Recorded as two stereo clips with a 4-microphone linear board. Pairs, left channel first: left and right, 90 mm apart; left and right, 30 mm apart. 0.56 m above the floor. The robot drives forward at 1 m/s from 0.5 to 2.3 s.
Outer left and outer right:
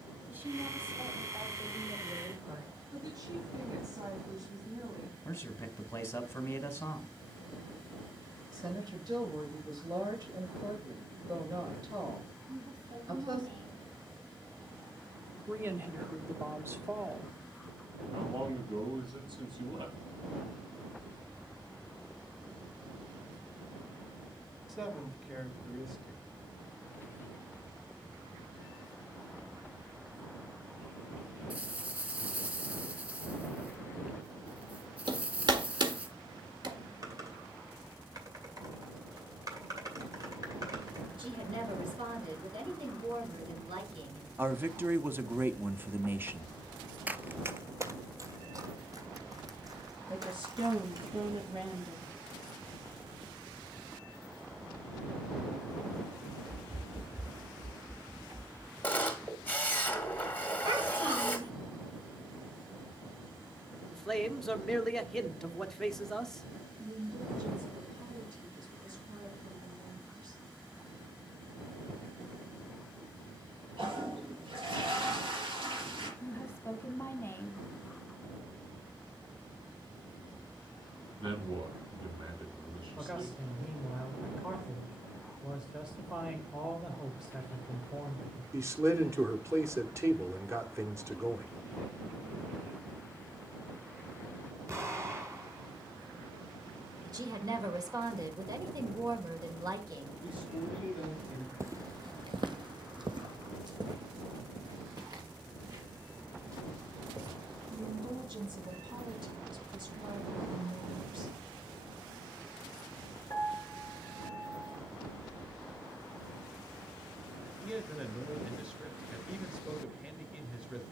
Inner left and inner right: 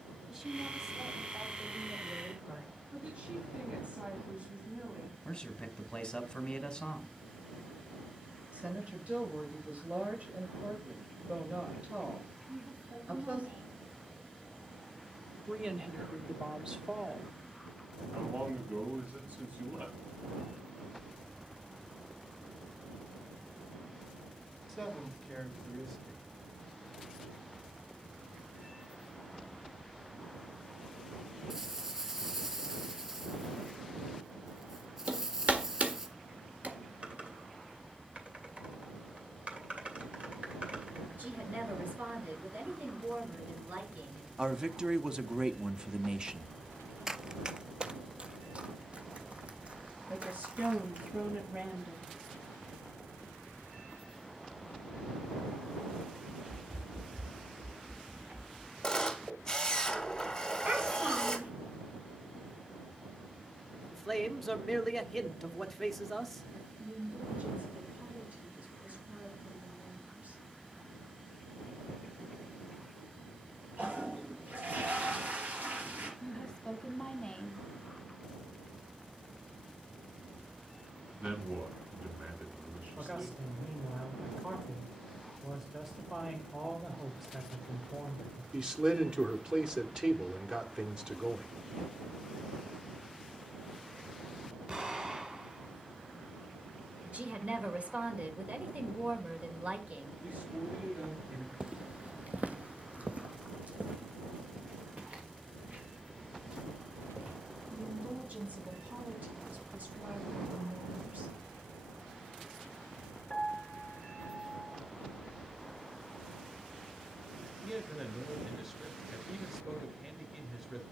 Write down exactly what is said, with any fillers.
She never spoke without thinking of Lily. Right. But the chief thing at Cypress was Millie. Mercer picked the place up for me at a song. Senator Dilworthy was large and portly, though not tall. A close. Brian had heard the bombs fall. How long ago is it since you left? Seventh characteristic. She had never responded with anything warmer than liking. Our victory was a great one for the nation. Like a stone thrown at random. Flames are merely a hint of what faces us. Spoken my name. Then what? Demanded Lucius. Augustine, meanwhile, at Carthage, was justifying all the hopes that had been formed of him. He slid into her place at table and got things to going. She had never responded with anything warmer than liking. The indulgence of the politics prescribed by the mourners. He had been a noble indiscreet, and even spoke of handing in his resignation.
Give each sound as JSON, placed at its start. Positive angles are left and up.
{"t": 0.3, "sound": "a woman speaking", "side_deg": -20, "distance_m": 3.5}
{"t": 2.9, "sound": "a woman speaking", "side_deg": -50, "distance_m": 3.0}
{"t": 5.2, "sound": "a man speaking", "side_deg": 30, "distance_m": 2.0}
{"t": 8.5, "sound": "a woman speaking", "side_deg": -50, "distance_m": 8.0}
{"t": 12.5, "sound": "a woman speaking", "side_deg": -75, "distance_m": 5.0}
{"t": 15.5, "sound": "a woman speaking", "side_deg": -30, "distance_m": 1.0}
{"t": 18.1, "sound": "a man speaking", "side_deg": -70, "distance_m": 4.0}
{"t": 24.7, "sound": "a man speaking", "side_deg": -5, "distance_m": 2.5}
{"t": 31.5, "sound": "a rattle", "side_deg": -15, "distance_m": 3.0}
{"t": 35.1, "sound": "hammering", "side_deg": -60, "distance_m": 1.6}
{"t": 37.0, "sound": "typing on a keyboard", "side_deg": -45, "distance_m": 2.5}
{"t": 41.1, "sound": "a woman speaking", "side_deg": -80, "distance_m": 8.5}
{"t": 44.4, "sound": "a man speaking", "side_deg": -25, "distance_m": 0.8}
{"t": 47.1, "sound": "running footsteps", "side_deg": -20, "distance_m": 0.6}
{"t": 50.1, "sound": "a woman speaking", "side_deg": -85, "distance_m": 7.5}
{"t": 56.2, "sound": "running footsteps", "side_deg": -65, "distance_m": 5.0}
{"t": 58.8, "sound": "a camera shutter", "side_deg": 20, "distance_m": 2.0}
{"t": 60.6, "sound": "a child speaking", "side_deg": -65, "distance_m": 3.5}
{"t": 63.9, "sound": "a man speaking", "side_deg": 5, "distance_m": 1.1}
{"t": 66.8, "sound": "a woman speaking", "side_deg": -55, "distance_m": 7.0}
{"t": 73.8, "sound": "a toilet flushing", "side_deg": -85, "distance_m": 4.0}
{"t": 76.2, "sound": "a woman speaking", "side_deg": 25, "distance_m": 1.5}
{"t": 81.2, "sound": "a man speaking", "side_deg": -75, "distance_m": 5.0}
{"t": 83.0, "sound": "a man speaking", "side_deg": -10, "distance_m": 1.7}
{"t": 88.5, "sound": "a man speaking", "side_deg": -35, "distance_m": 1.5}
{"t": 94.7, "sound": "an explosion", "side_deg": -35, "distance_m": 2.0}
{"t": 97.0, "sound": "a woman speaking", "side_deg": -50, "distance_m": 2.0}
{"t": 100.2, "sound": "a man speaking", "side_deg": -80, "distance_m": 7.5}
{"t": 101.6, "sound": "footsteps", "side_deg": -35, "distance_m": 1.0}
{"t": 107.7, "sound": "a woman speaking", "side_deg": -65, "distance_m": 3.0}
{"t": 113.3, "sound": "a piano", "side_deg": 30, "distance_m": 2.5}
{"t": 117.6, "sound": "a man speaking", "side_deg": -15, "distance_m": 2.5}